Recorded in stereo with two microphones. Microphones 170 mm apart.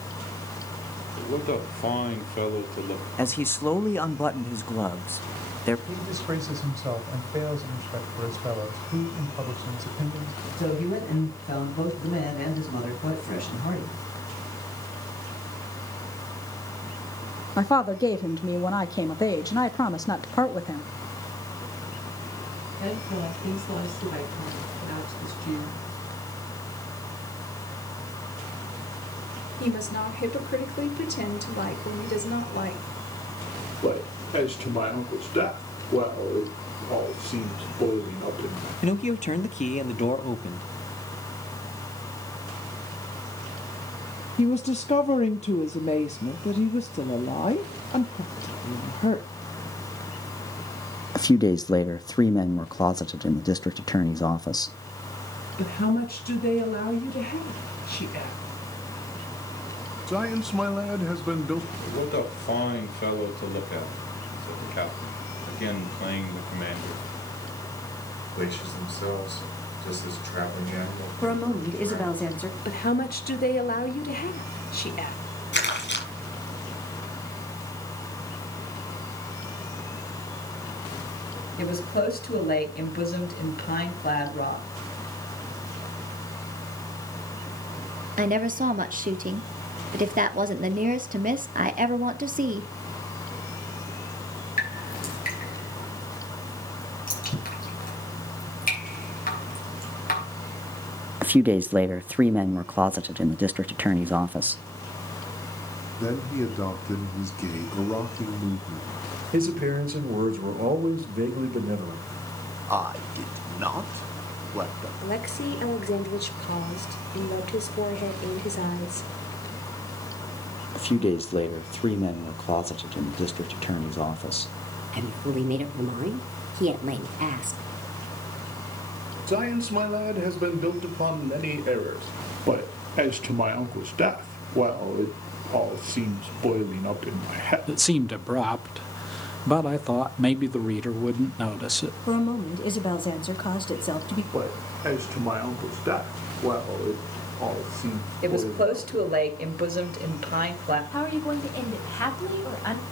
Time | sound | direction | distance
1.2 | a man speaking | 55° left (ahead or behind) | 1.9 m
3.2 | a man speaking | 10° left (ahead or behind) | 0.6 m
5.9 | a man speaking | 20° right (ahead or behind) | 2.5 m
10.6 | a man speaking | 55° left (ahead or behind) | 6.5 m
17.6 | a woman speaking | 20° left (ahead or behind) | 0.8 m
22.8 | a woman speaking | 45° left (ahead or behind) | 6 m
29.6 | a woman speaking | 70° left (ahead or behind) | 2.5 m
33.8 | a man speaking | 35° left (ahead or behind) | 7.5 m
38.8 | a man speaking | 40° left (ahead or behind) | 0.9 m
44.4 | a woman speaking | 40° left (ahead or behind) | 0.8 m
51.1 | a man speaking | 20° left (ahead or behind) | 0.5 m
55.6 | a woman speaking | 60° left (ahead or behind) | 5.5 m
60.1 | a man speaking | 5° right (ahead or behind) | 1.0 m
61.8 | a man speaking | 75° left (ahead or behind) | 3 m
68.3 | a man speaking | 80° left | 6 m
71.2 | a woman speaking | 10° left (ahead or behind) | 1.6 m
72.7 | a woman speaking | 60° left (ahead or behind) | 1.9 m
75.5 | crumpling | 90° left | 5 m
81.6 | a woman speaking | 60° left (ahead or behind) | 4 m
88.2 | a woman speaking | 50° right (ahead or behind) | 1.2 m
94.6 | dripping | 50° left (ahead or behind) | 5.5 m
101.2 | a man speaking | 10° right (ahead or behind) | 0.5 m
106.0 | a man speaking | 15° left (ahead or behind) | 1.5 m
109.3 | a man speaking | 55° right (ahead or behind) | 2.5 m
112.7 | a man speaking | 15° right (ahead or behind) | 1.3 m
115.0 | a woman speaking | 65° left (ahead or behind) | 1.8 m
120.8 | a man speaking | 35° left (ahead or behind) | 1.2 m
124.9 | a woman speaking | 45° right (ahead or behind) | 1.4 m
129.3 | a man speaking | 55° right (ahead or behind) | 2.5 m
132.5 | a man speaking | 50° right (ahead or behind) | 1.5 m
137.7 | a man speaking | centre (ahead or behind) | 0.6 m
142.1 | a woman speaking | 25° left (ahead or behind) | 1.4 m
144.3 | a man speaking | 15° right (ahead or behind) | 1.8 m
148.2 | a woman speaking | 55° right (ahead or behind) | 2.5 m
150.9 | a woman speaking | 15° left (ahead or behind) | 3.5 m